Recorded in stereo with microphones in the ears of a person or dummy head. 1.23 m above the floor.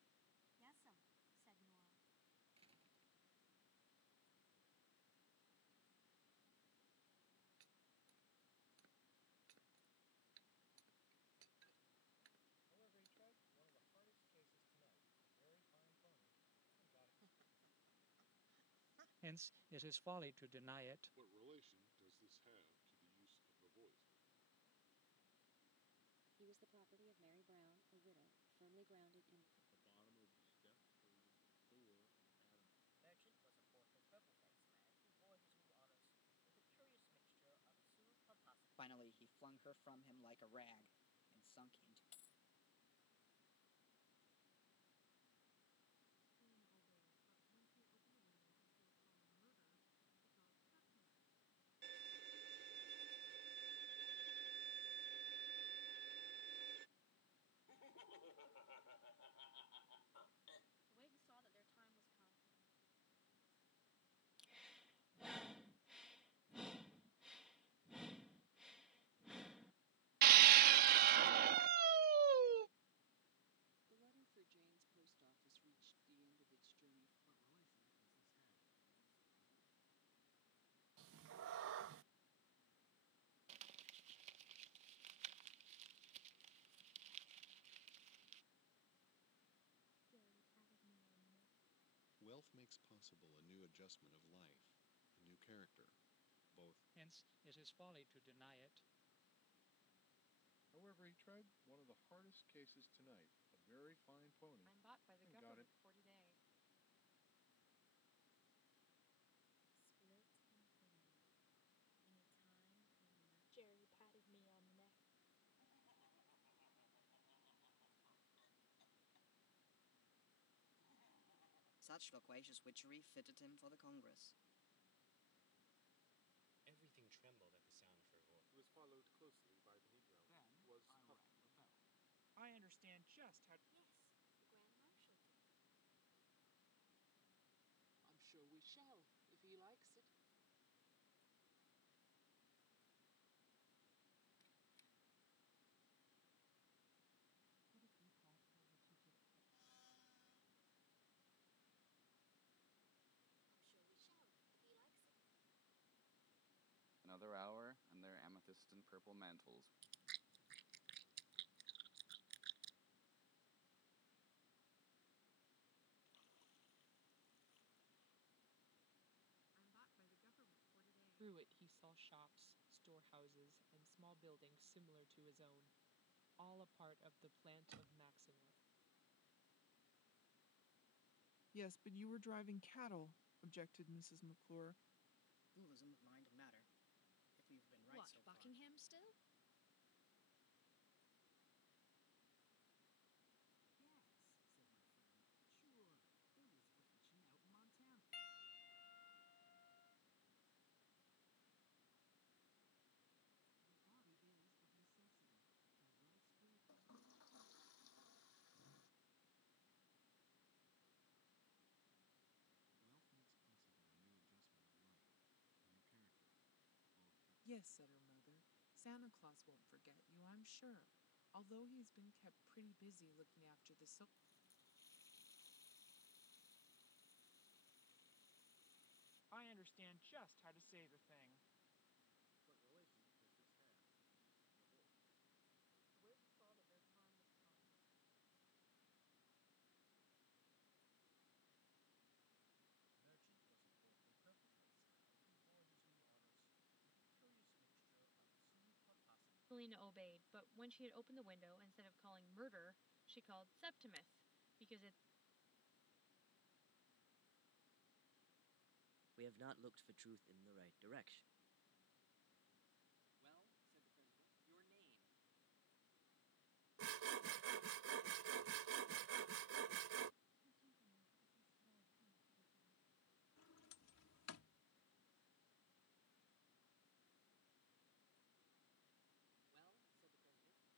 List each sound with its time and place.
0.6 s a woman speaking: 10° right (ahead or behind)
2.6 s a door slam: 30° right (ahead or behind)
7.6 s chopping: 75° right (ahead or behind)
12.7 s a man speaking: 35° left (ahead or behind)
17.2 s laughter: 65° right (ahead or behind)
19.2 s a man speaking: 15° right (ahead or behind)
21.2 s a man speaking: 35° right (ahead or behind)
26.4 s a woman speaking: 35° right (ahead or behind)
29.6 s a man speaking: 25° left (ahead or behind)
32.9 s a man speaking: 10° right (ahead or behind)
38.8 s a man speaking: 25° left (ahead or behind)
42.1 s a dropped coin: 40° left (ahead or behind)
46.4 s a woman speaking: 50° left (ahead or behind)
51.8 s a violin: 55° right (ahead or behind)
57.7 s laughter: 75° left (ahead or behind)
60.9 s a woman speaking: 5° left (ahead or behind)
64.4 s breathing: 5° right (ahead or behind)
70.2 s a scream: 50° right (ahead or behind)
73.9 s a woman speaking: 55° right (ahead or behind)
77.3 s a man speaking: 70° left (ahead or behind)
81.0 s a cat meowing: 60° right (ahead or behind)
83.5 s crumpling: 35° right (ahead or behind)
90.1 s a woman speaking: 15° left (ahead or behind)
92.2 s a man speaking: 30° left (ahead or behind)
97.0 s a man speaking: centre (ahead or behind)
100.7 s a man speaking: 10° left (ahead or behind)
104.7 s a woman speaking: 5° right (ahead or behind)
109.8 s a woman speaking: 10° left (ahead or behind)
113.5 s a woman speaking: 35° left (ahead or behind)
115.6 s laughter: 65° left (ahead or behind)
121.8 s a man speaking: 70° left (ahead or behind)
126.7 s a man speaking: 40° right (ahead or behind)
128.5 s a man speaking: 25° right (ahead or behind)
130.2 s a man speaking: 15° left (ahead or behind)
132.4 s a woman speaking: 45° right (ahead or behind)
133.7 s a woman speaking: 85° right
138.0 s a woman speaking: 20° right (ahead or behind)
144.4 s a squeak: 15° left (ahead or behind)
147.7 s a woman speaking: 20° right (ahead or behind)
149.5 s a blender: 85° left
153.5 s a woman speaking: 70° right (ahead or behind)
157.0 s a man speaking: 20° right (ahead or behind)
159.8 s chewing: 55° right (ahead or behind)
166.1 s a splash: 85° left
169.6 s a woman speaking: 55° left (ahead or behind)
171.2 s a woman speaking: 30° right (ahead or behind)
177.7 s a door slam: 80° right
181.5 s a woman speaking: 40° left (ahead or behind)
185.6 s a man speaking: 75° left (ahead or behind)
187.9 s a woman speaking: 65° left (ahead or behind)
193.8 s a man speaking: 50° left (ahead or behind)
198.1 s a piano: 45° left (ahead or behind)
203.6 s a man speaking: 80° right
206.7 s a toilet flushing: 85° left
212.8 s a man speaking: 65° right (ahead or behind)
217.4 s a woman speaking: 75° left (ahead or behind)
224.2 s a running tap: 15° left (ahead or behind)
229.3 s a woman speaking: 10° left (ahead or behind)
232.5 s a man speaking: 25° right (ahead or behind)
235.9 s a woman speaking: 15° right (ahead or behind)
242.9 s a man speaking: 80° right
249.5 s a woman speaking: 5° right (ahead or behind)
253.9 s a camera shutter: 85° left
259.2 s a man speaking: 65° right (ahead or behind)
263.2 s a man speaking: 70° right (ahead or behind)
266.8 s sawing: 65° right (ahead or behind)
270.4 s a woman speaking: 25° right (ahead or behind)
273.4 s a sliding door: 85° left
279.5 s a man speaking: 65° right (ahead or behind)